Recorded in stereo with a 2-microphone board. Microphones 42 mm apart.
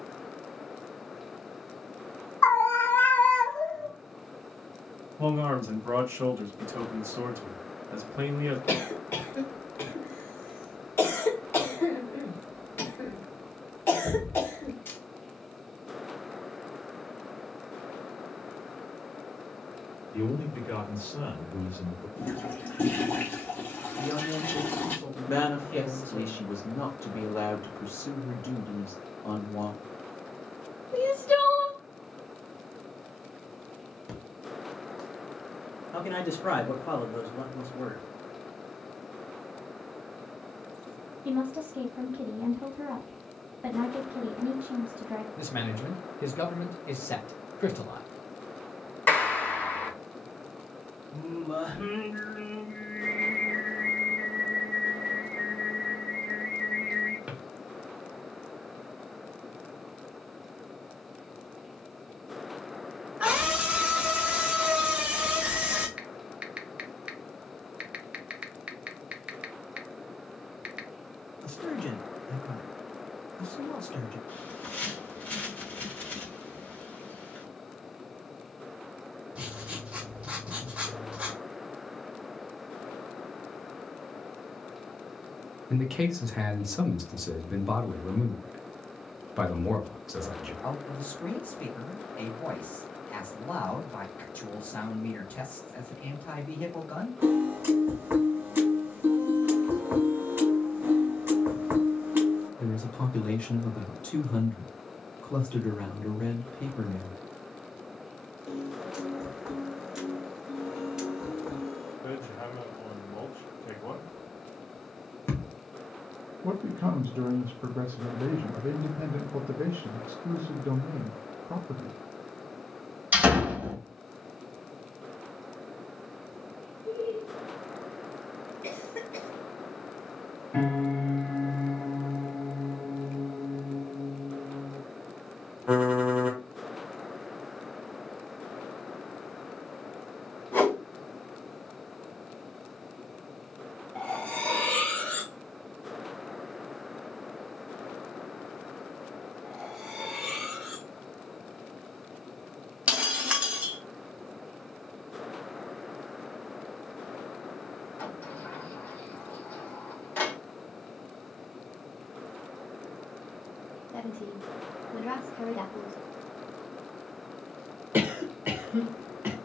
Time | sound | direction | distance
2.4 | a scream | 70° left (ahead or behind) | 0.7 m
5.2 | a man speaking | 75° right (ahead or behind) | 0.9 m
8.7 | a cough | 60° left (ahead or behind) | 1.6 m
14.8 | a camera shutter | 55° left (ahead or behind) | 0.6 m
20.1 | a man speaking | 60° left (ahead or behind) | 1.4 m
22.2 | a toilet flushing | 50° left (ahead or behind) | 0.8 m
24.0 | a man speaking | 50° left (ahead or behind) | 1.8 m
25.3 | a woman speaking | 75° left (ahead or behind) | 1.1 m
30.9 | crying | 40° left (ahead or behind) | 0.7 m
34.1 | an explosion | centre (ahead or behind) | 0.8 m
35.9 | a man speaking | 80° left | 1.1 m
41.2 | a woman speaking | 35° right (ahead or behind) | 1.0 m
45.4 | a man speaking | 65° left (ahead or behind) | 0.8 m
49.1 | a clap | 50° left (ahead or behind) | 1.6 m
51.1 | singing | 25° left (ahead or behind) | 1.2 m
57.3 | a drawer | 30° right (ahead or behind) | 0.7 m
63.2 | a scream | 30° right (ahead or behind) | 1.4 m
66.0 | typing on a keyboard | 25° right (ahead or behind) | 0.6 m
71.4 | a man speaking | 20° left (ahead or behind) | 1.1 m
74.3 | a bird | 45° left (ahead or behind) | 1.9 m
79.3 | writing | 25° right (ahead or behind) | 1.4 m
85.7 | a man speaking | 5° right (ahead or behind) | 0.8 m
90.6 | a man speaking | 35° left (ahead or behind) | 1.3 m
97.2 | a piano | 55° right (ahead or behind) | 1.3 m
102.6 | a man speaking | 30° left (ahead or behind) | 1.2 m
108.5 | a piano | 10° right (ahead or behind) | 1.3 m
112.0 | hammering | 75° left (ahead or behind) | 1.0 m
116.4 | a man speaking | 65° right (ahead or behind) | 0.5 m
123.1 | a door slam | 35° right (ahead or behind) | 1.2 m
126.8 | laughter | 55° left (ahead or behind) | 1.7 m
128.6 | a cough | 55° left (ahead or behind) | 1.2 m
130.5 | a piano | 45° left (ahead or behind) | 2 m
135.7 | typing on a keyboard | 25° right (ahead or behind) | 0.9 m
140.5 | a whoosh | 50° left (ahead or behind) | 1.9 m
143.9 | cutlery clinking | 35° left (ahead or behind) | 0.8 m
149.4 | cutlery clinking | 5° right (ahead or behind) | 1.0 m
152.9 | breaking glass | 25° right (ahead or behind) | 0.8 m
158.0 | a sliding door | 55° left (ahead or behind) | 1.6 m
163.9 | a woman speaking | 50° left (ahead or behind) | 0.5 m
167.9 | a cough | 55° right (ahead or behind) | 0.9 m